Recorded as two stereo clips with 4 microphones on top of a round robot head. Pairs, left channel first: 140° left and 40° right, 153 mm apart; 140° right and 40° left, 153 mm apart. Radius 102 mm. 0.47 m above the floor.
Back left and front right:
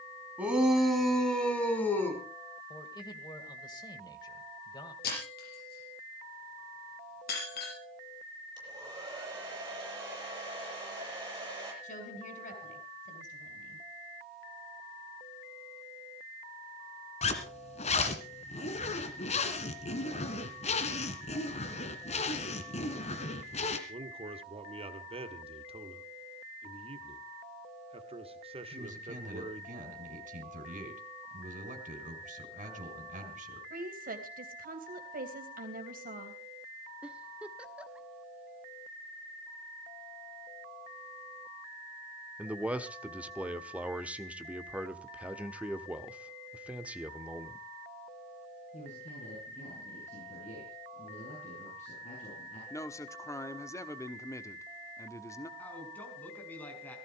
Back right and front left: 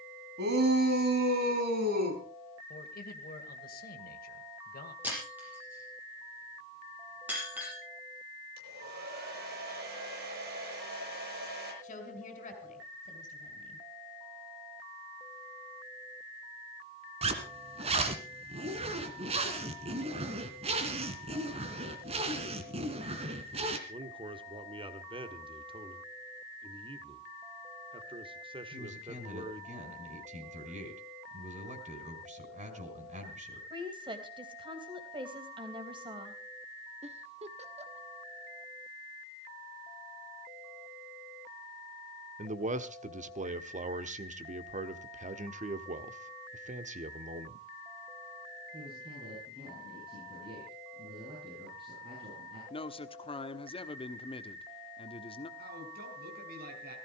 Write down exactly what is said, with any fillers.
Ooh. Or if it were of the same nature, God. Show him here directly, said Mister Redmayne. One chorus brought me out of bed in Daytona in the evening after a succession of He was of a February... candidate again in eighteen thirty-eight and was elected over so agile an adversary. Three such disconsolate faces I never saw. In the West, the display of flowers seems to be a part of the pageantry of wealth, a fancy of a moment. He was candidate again in eighteen thirty-eight and was elected over so agile an adversary. No such crime has ever been committed, and it is not... Oh, don't look at me like that.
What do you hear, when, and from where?
0.4 s a shout: 40° left, 4.5 m; by 2.2 s 65° left, 6 m
2.7 s a man speaking: 155° right, 2.0 m
5.0 s breaking glass: 120° left, 7.5 m
8.6 s a hair dryer: 25° left, 8 m
11.8 s a woman speaking: 170° left, 4 m
17.2 s a zipper: 90° left, 1.8 m
23.9 s a man speaking: 5° right, 1.9 m
28.7 s a man speaking: straight ahead, 4.5 m
33.7 s a woman speaking: 20° right, 3.5 m
37.0 s a giggle: 40° left, 1.7 m
42.4 s a man speaking: 40° left, 1.4 m
48.7 s a man speaking: 100° left, 7.5 m
52.7 s a man speaking: 160° right, 1.4 m
55.6 s a man speaking: 60° left, 5.5 m